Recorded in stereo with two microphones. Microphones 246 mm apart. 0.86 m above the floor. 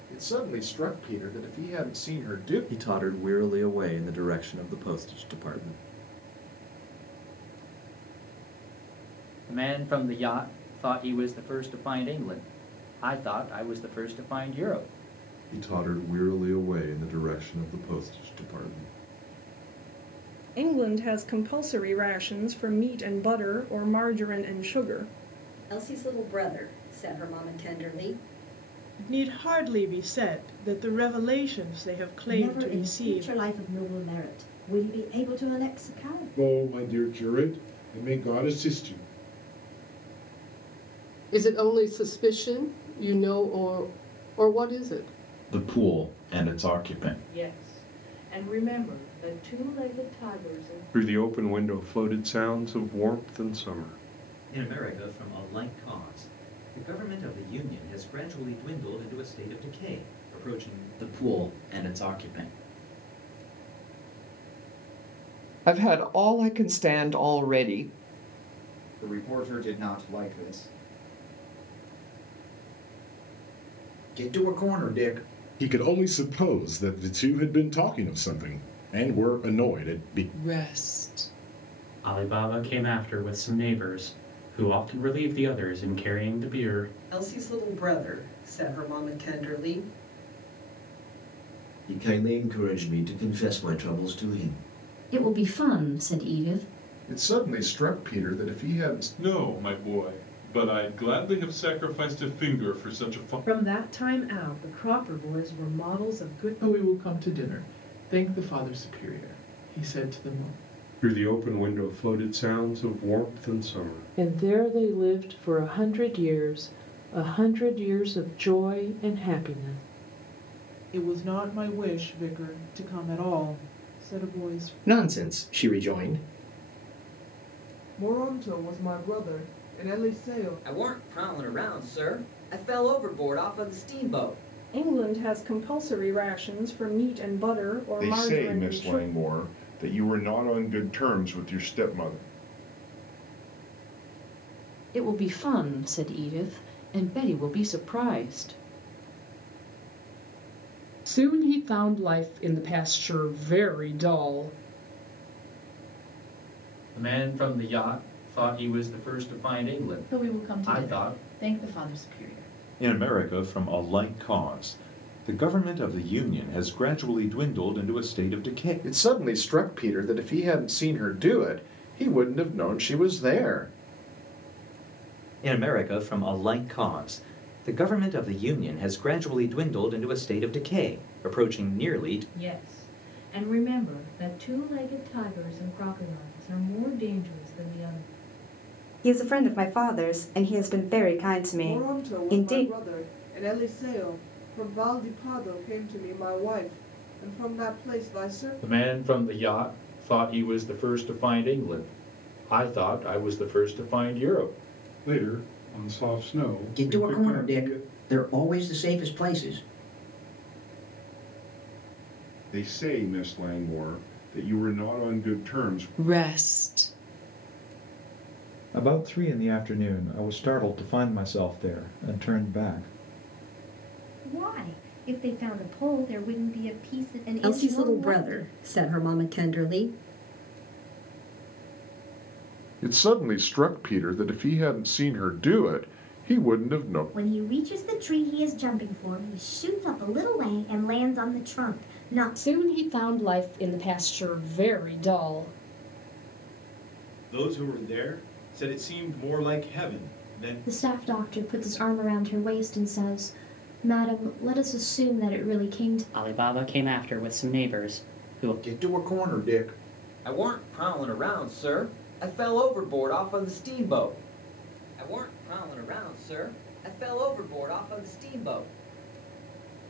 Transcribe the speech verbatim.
It suddenly struck Peter that if he hadn't seen her do... He tottered wearily away in the direction of the postage department. The man from the yacht thought he was the first to find England. I thought I was the first to find Europe. He tottered wearily away in the direction of the postage department. England has compulsory rations for meat and butter or margarine and sugar. Elsie's little brother, said her mama tenderly. It need hardly be said that the revelations they have claimed Never to receive... Never in future life of noble merit will you be able to elect Sir Coward. Go, my dear curate, and may God assist you. Is it only suspicion, you know, or, or what is it? The pool and its occupant. Yes, and remember that two-legged tigers... And... Through the open window floated sounds of warmth and summer. In America, from a like cause, the government of the Union has gradually dwindled into a state of decay, approaching the pool and its occupant. I've had all I can stand already. The reporter did not like this. Get to a corner, Dick. He could only suppose that the two had been talking of something, and were annoyed at being... Rest. Ali Baba came after with some neighbors, who often relieved the others in carrying the beer. Elsie's little brother, said her mama tenderly. He kindly encouraged me to confess my troubles to him. It will be fun, said Edith. It suddenly struck Peter that if he hadn't... No, my boy. But I'd gladly have sacrificed a finger for such a fun... From that time out, the Cropper boys were models of good... Oh, we will come to dinner. Thank the Father Superior, he said to them all. Through the open window floated sounds of warmth and summer. And there they lived for a hundred years, a hundred years of joy and happiness. It was not my wish, Vicar, to come at all, said a voice. Nonsense, she rejoined. Moronto was my brother. And Eliseo. I weren't prowling around, sir. I fell overboard off of the steamboat. England has compulsory rations for meat and butter or margarine. They say, Miss Langmore, that you were not on good terms with your stepmother. It will be fun, said Edith, and Betty will be surprised. Soon he found life in the pasture very dull. The man from the yacht thought he was the first to find England. So we will come to I dinner. Thought. Thank the Father Superior. In America, from a like cause, the government of the Union has gradually dwindled into a state of decay. It suddenly struck Peter that if he hadn't seen her do it, he wouldn't have known she was there. In America, from a like cause, the government of the Union has gradually dwindled into a state of decay, approaching nearly... Yes. And remember that two-legged tigers and crocodiles are more dangerous than the others. He is a friend of my father's, and he has been very kind to me. Moronto was Indeed. my brother, and Eliseo from Val di Pardo came to me, my wife, and from that place thy servant. The man from the yacht thought he was the first to find England. I thought I was the first to find Europe. Later, on soft snow... Get to a corner, Dick. They're always the safest places. They say, Miss Langmore, that you were not on good terms. Rest. About three in the afternoon, I was startled to find myself there, and turned back. Why? If they found a pole, there wouldn't be a piece of an Elsie's little brother, said her mama tenderly. It suddenly struck Peter that if he hadn't seen her do it, he wouldn't have known. When he reaches the tree he is jumping for, he shoots up a little way and lands on the trunk. Not soon he found life in the pasture very dull. Those who were there said it seemed more like heaven than... The staff doctor puts his arm around her waist and says, Madam, let us assume that it really came to... Ali Baba came after with some neighbors, who... Get to a corner, Dick. I weren't prowling around, sir. I fell overboard off of the steamboat. I weren't prowling around, sir. I fell overboard off of the steamboat.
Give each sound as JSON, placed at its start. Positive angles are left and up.
{"t": 0.1, "sound": "a man speaking", "side_deg": 45, "distance_m": 1.3}
{"t": 2.7, "sound": "a man speaking", "side_deg": -60, "distance_m": 0.5}
{"t": 9.5, "sound": "a man speaking", "side_deg": -5, "distance_m": 0.9}
{"t": 15.5, "sound": "a man speaking", "side_deg": -55, "distance_m": 1.1}
{"t": 20.6, "sound": "a woman speaking", "side_deg": -40, "distance_m": 0.5}
{"t": 25.7, "sound": "a woman speaking", "side_deg": 50, "distance_m": 1.7}
{"t": 29.0, "sound": "a woman speaking", "side_deg": -55, "distance_m": 0.5}
{"t": 32.3, "sound": "a woman speaking", "side_deg": 65, "distance_m": 2.0}
{"t": 36.4, "sound": "a man speaking", "side_deg": 45, "distance_m": 1.3}
{"t": 41.3, "sound": "a woman speaking", "side_deg": 20, "distance_m": 0.7}
{"t": 45.5, "sound": "a man speaking", "side_deg": 25, "distance_m": 0.8}
{"t": 47.3, "sound": "a woman speaking", "side_deg": 55, "distance_m": 1.9}
{"t": 50.9, "sound": "a man speaking", "side_deg": -5, "distance_m": 0.7}
{"t": 54.5, "sound": "a man speaking", "side_deg": 65, "distance_m": 2.5}
{"t": 61.0, "sound": "a man speaking", "side_deg": -40, "distance_m": 1.1}
{"t": 65.7, "sound": "a woman speaking", "side_deg": -30, "distance_m": 0.5}
{"t": 69.0, "sound": "a man speaking", "side_deg": 30, "distance_m": 1.6}
{"t": 74.2, "sound": "a man speaking", "side_deg": 60, "distance_m": 1.8}
{"t": 75.6, "sound": "a man speaking", "side_deg": 50, "distance_m": 0.7}
{"t": 80.3, "sound": "a woman speaking", "side_deg": 40, "distance_m": 0.7}
{"t": 82.0, "sound": "a man speaking", "side_deg": 60, "distance_m": 2.0}
{"t": 87.1, "sound": "a woman speaking", "side_deg": 80, "distance_m": 2.0}
{"t": 91.9, "sound": "a man speaking", "side_deg": 70, "distance_m": 1.6}
{"t": 95.1, "sound": "a woman speaking", "side_deg": -70, "distance_m": 1.3}
{"t": 97.1, "sound": "a man speaking", "side_deg": -35, "distance_m": 1.4}
{"t": 99.2, "sound": "a man speaking", "side_deg": 60, "distance_m": 1.6}
{"t": 103.5, "sound": "a woman speaking", "side_deg": 40, "distance_m": 1.2}
{"t": 106.6, "sound": "a woman speaking", "side_deg": 70, "distance_m": 1.8}
{"t": 111.0, "sound": "a man speaking", "side_deg": 65, "distance_m": 1.3}
{"t": 114.2, "sound": "a woman speaking", "side_deg": -15, "distance_m": 0.7}
{"t": 120.9, "sound": "a woman speaking", "side_deg": -10, "distance_m": 0.7}
{"t": 124.9, "sound": "a man speaking", "side_deg": -40, "distance_m": 0.9}
{"t": 128.0, "sound": "a woman speaking", "side_deg": 45, "distance_m": 0.7}
{"t": 130.7, "sound": "a man speaking", "side_deg": 50, "distance_m": 1.5}
{"t": 134.7, "sound": "a woman speaking", "side_deg": -25, "distance_m": 0.9}
{"t": 138.0, "sound": "a man speaking", "side_deg": 35, "distance_m": 0.8}
{"t": 144.9, "sound": "a woman speaking", "side_deg": 0, "distance_m": 1.0}
{"t": 151.1, "sound": "a woman speaking", "side_deg": -50, "distance_m": 0.6}
{"t": 156.9, "sound": "a man speaking", "side_deg": 75, "distance_m": 2.0}
{"t": 160.1, "sound": "a woman speaking", "side_deg": 55, "distance_m": 1.6}
{"t": 162.8, "sound": "a man speaking", "side_deg": 20, "distance_m": 0.7}
{"t": 168.8, "sound": "a man speaking", "side_deg": -5, "distance_m": 1.1}
{"t": 175.4, "sound": "a man speaking", "side_deg": 0, "distance_m": 0.9}
{"t": 182.3, "sound": "a woman speaking", "side_deg": 45, "distance_m": 2.5}
{"t": 189.0, "sound": "a woman speaking", "side_deg": 10, "distance_m": 1.0}
{"t": 191.6, "sound": "a woman speaking", "side_deg": 60, "distance_m": 1.8}
{"t": 198.6, "sound": "a man speaking", "side_deg": 35, "distance_m": 1.3}
{"t": 205.1, "sound": "a man speaking", "side_deg": 40, "distance_m": 1.9}
{"t": 206.8, "sound": "a man speaking", "side_deg": 55, "distance_m": 1.5}
{"t": 212.5, "sound": "a man speaking", "side_deg": 70, "distance_m": 2.0}
{"t": 216.0, "sound": "a woman speaking", "side_deg": -10, "distance_m": 0.6}
{"t": 218.7, "sound": "a man speaking", "side_deg": 55, "distance_m": 0.5}
{"t": 224.2, "sound": "a woman speaking", "side_deg": -35, "distance_m": 1.0}
{"t": 227.4, "sound": "a woman speaking", "side_deg": -70, "distance_m": 0.7}
{"t": 232.8, "sound": "a man speaking", "side_deg": -10, "distance_m": 0.5}
{"t": 237.1, "sound": "a woman speaking", "side_deg": -65, "distance_m": 1.2}
{"t": 242.4, "sound": "a woman speaking", "side_deg": 25, "distance_m": 0.7}
{"t": 247.3, "sound": "a man speaking", "side_deg": 60, "distance_m": 1.3}
{"t": 250.7, "sound": "a woman speaking", "side_deg": 40, "distance_m": 1.0}
{"t": 256.1, "sound": "a man speaking", "side_deg": -35, "distance_m": 0.7}
{"t": 258.6, "sound": "a man speaking", "side_deg": -40, "distance_m": 1.1}
{"t": 260.2, "sound": "a man speaking", "side_deg": 20, "distance_m": 1.3}
{"t": 265.0, "sound": "a man speaking", "side_deg": -40, "distance_m": 1.2}